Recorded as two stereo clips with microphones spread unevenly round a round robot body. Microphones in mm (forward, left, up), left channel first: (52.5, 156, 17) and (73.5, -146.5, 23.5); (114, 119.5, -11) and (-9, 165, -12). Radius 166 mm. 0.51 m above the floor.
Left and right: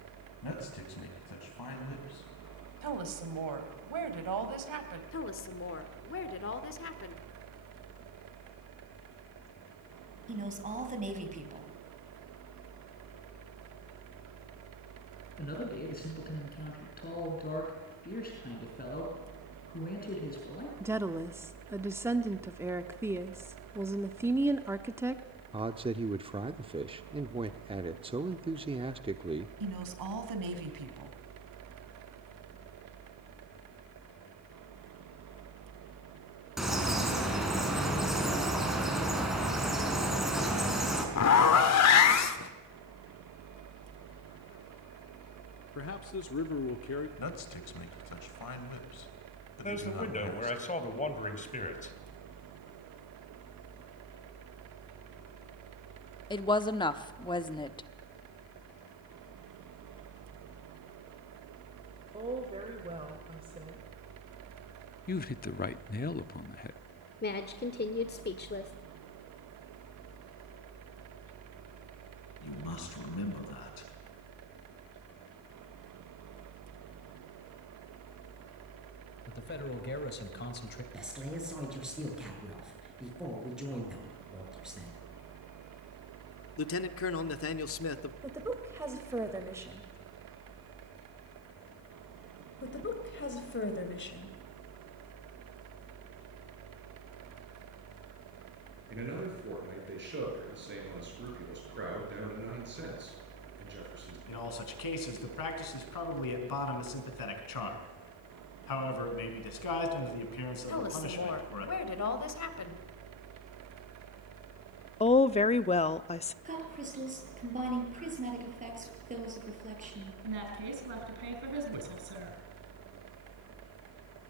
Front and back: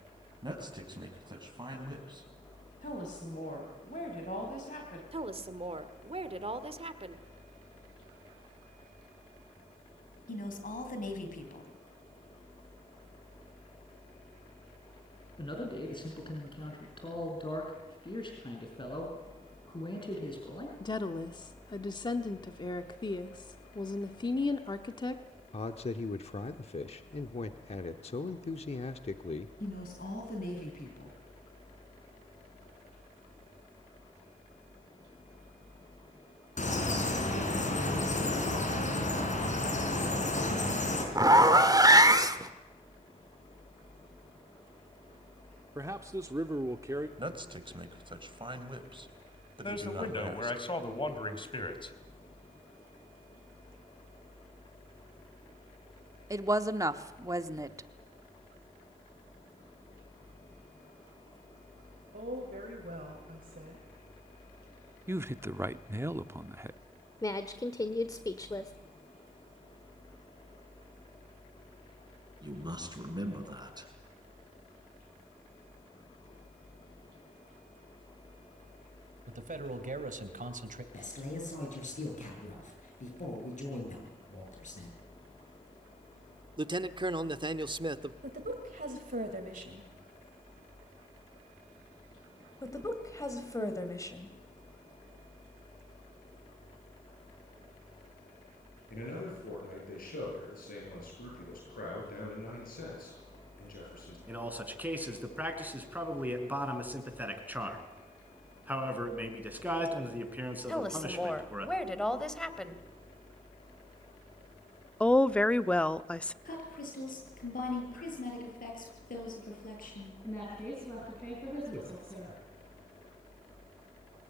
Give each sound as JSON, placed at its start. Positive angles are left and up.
{"t": 0.4, "sound": "a man speaking", "azimuth_deg": 105, "distance_m": 4.0}
{"t": 2.8, "sound": "a woman speaking", "azimuth_deg": -80, "distance_m": 4.0}
{"t": 5.1, "sound": "a woman speaking", "azimuth_deg": 130, "distance_m": 1.8}
{"t": 10.3, "sound": "a woman speaking", "azimuth_deg": -20, "distance_m": 4.0}
{"t": 15.4, "sound": "a man speaking", "azimuth_deg": 35, "distance_m": 5.0}
{"t": 20.8, "sound": "a woman speaking", "azimuth_deg": -10, "distance_m": 1.1}
{"t": 25.5, "sound": "a man speaking", "azimuth_deg": -20, "distance_m": 1.0}
{"t": 29.6, "sound": "a woman speaking", "azimuth_deg": -70, "distance_m": 3.5}
{"t": 36.6, "sound": "a bird", "azimuth_deg": 5, "distance_m": 6.0}
{"t": 41.1, "sound": "a zipper", "azimuth_deg": 105, "distance_m": 1.8}
{"t": 45.8, "sound": "a man speaking", "azimuth_deg": 100, "distance_m": 1.0}
{"t": 47.2, "sound": "a man speaking", "azimuth_deg": 110, "distance_m": 3.5}
{"t": 49.6, "sound": "a man speaking", "azimuth_deg": 30, "distance_m": 4.0}
{"t": 56.3, "sound": "a woman speaking", "azimuth_deg": 145, "distance_m": 0.9}
{"t": 62.1, "sound": "a woman speaking", "azimuth_deg": -160, "distance_m": 2.5}
{"t": 65.1, "sound": "a man speaking", "azimuth_deg": 110, "distance_m": 0.7}
{"t": 67.2, "sound": "a woman speaking", "azimuth_deg": 40, "distance_m": 1.4}
{"t": 72.4, "sound": "a man speaking", "azimuth_deg": 100, "distance_m": 6.5}
{"t": 79.3, "sound": "a man speaking", "azimuth_deg": 155, "distance_m": 2.5}
{"t": 80.9, "sound": "a man speaking", "azimuth_deg": 0, "distance_m": 8.5}
{"t": 86.6, "sound": "a man speaking", "azimuth_deg": 120, "distance_m": 1.2}
{"t": 88.2, "sound": "a woman speaking", "azimuth_deg": -170, "distance_m": 2.5}
{"t": 92.6, "sound": "a woman speaking", "azimuth_deg": 45, "distance_m": 3.0}
{"t": 98.9, "sound": "a man speaking", "azimuth_deg": -30, "distance_m": 9.5}
{"t": 104.3, "sound": "a man speaking", "azimuth_deg": 80, "distance_m": 5.0}
{"t": 110.7, "sound": "a woman speaking", "azimuth_deg": 65, "distance_m": 3.0}
{"t": 115.0, "sound": "a woman speaking", "azimuth_deg": 50, "distance_m": 0.7}
{"t": 116.5, "sound": "a woman speaking", "azimuth_deg": -20, "distance_m": 9.5}
{"t": 120.2, "sound": "a woman speaking", "azimuth_deg": -105, "distance_m": 7.0}